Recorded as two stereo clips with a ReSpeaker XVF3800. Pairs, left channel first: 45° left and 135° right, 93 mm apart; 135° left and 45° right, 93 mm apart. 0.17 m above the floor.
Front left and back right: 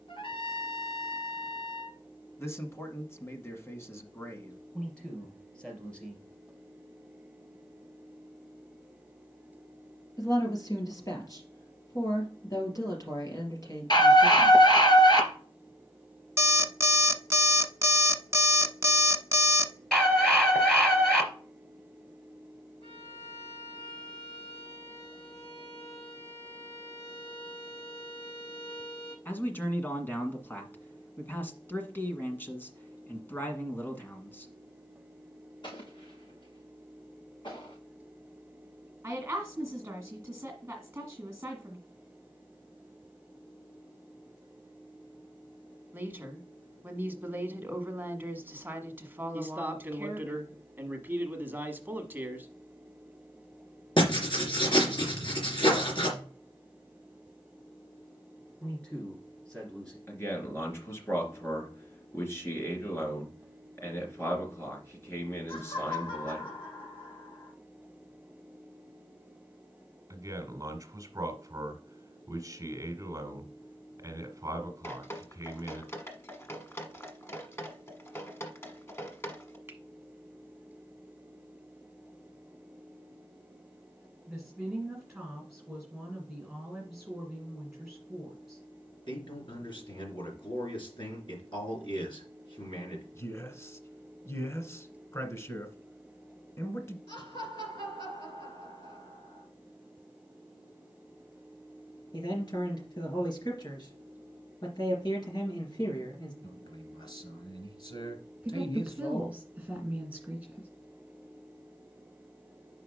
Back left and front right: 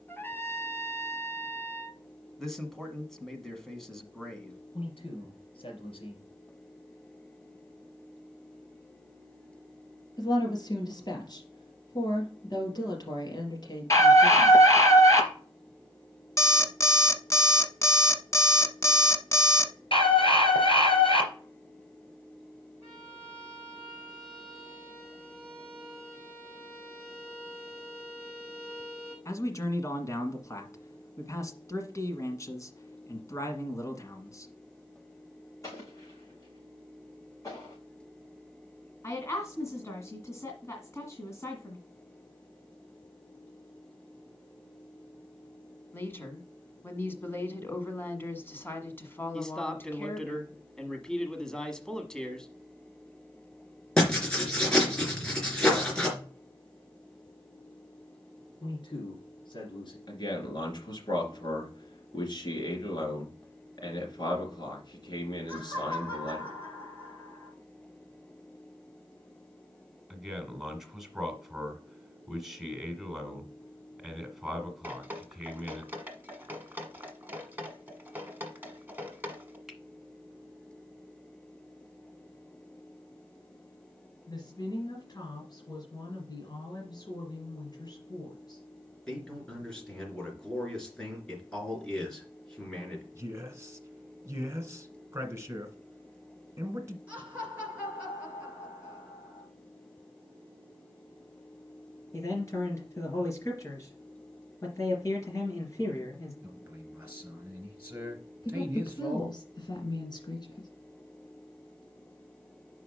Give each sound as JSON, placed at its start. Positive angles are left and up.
{"t": 0.1, "sound": "a trumpet", "azimuth_deg": 70, "distance_m": 0.9}
{"t": 2.4, "sound": "a man speaking", "azimuth_deg": 55, "distance_m": 1.1}
{"t": 4.7, "sound": "a man speaking", "azimuth_deg": 125, "distance_m": 3.0}
{"t": 10.2, "sound": "a woman speaking", "azimuth_deg": 90, "distance_m": 3.0}
{"t": 13.9, "sound": "a scream", "azimuth_deg": 80, "distance_m": 3.0}
{"t": 16.4, "sound": "an alarm clock", "azimuth_deg": 175, "distance_m": 0.7}
{"t": 19.9, "sound": "a scream", "azimuth_deg": 125, "distance_m": 3.0}
{"t": 22.8, "sound": "a violin", "azimuth_deg": 60, "distance_m": 4.0}
{"t": 29.2, "sound": "a man speaking", "azimuth_deg": 100, "distance_m": 1.5}
{"t": 35.6, "sound": "an explosion", "azimuth_deg": 80, "distance_m": 4.5}
{"t": 39.0, "sound": "a woman speaking", "azimuth_deg": 170, "distance_m": 1.9}
{"t": 45.9, "sound": "a woman speaking", "azimuth_deg": 175, "distance_m": 1.3}
{"t": 49.3, "sound": "a man speaking", "azimuth_deg": -155, "distance_m": 1.1}
{"t": 54.0, "sound": "writing", "azimuth_deg": 55, "distance_m": 3.0}
{"t": 58.6, "sound": "a man speaking", "azimuth_deg": 120, "distance_m": 1.8}
{"t": 60.1, "sound": "a man speaking", "azimuth_deg": 105, "distance_m": 2.5}
{"t": 65.5, "sound": "laughter", "azimuth_deg": 80, "distance_m": 5.0}
{"t": 70.1, "sound": "a man speaking", "azimuth_deg": -130, "distance_m": 1.4}
{"t": 74.8, "sound": "dripping", "azimuth_deg": 10, "distance_m": 1.3}
{"t": 79.7, "sound": "a finger snap", "azimuth_deg": -125, "distance_m": 1.0}
{"t": 84.3, "sound": "a woman speaking", "azimuth_deg": 135, "distance_m": 2.0}
{"t": 89.1, "sound": "a man speaking", "azimuth_deg": 55, "distance_m": 3.0}
{"t": 93.2, "sound": "a man speaking", "azimuth_deg": 0, "distance_m": 1.5}
{"t": 97.1, "sound": "laughter", "azimuth_deg": 25, "distance_m": 2.5}
{"t": 102.1, "sound": "a man speaking", "azimuth_deg": 80, "distance_m": 3.5}
{"t": 106.4, "sound": "a man speaking", "azimuth_deg": 20, "distance_m": 2.5}
{"t": 108.4, "sound": "a woman speaking", "azimuth_deg": 150, "distance_m": 2.0}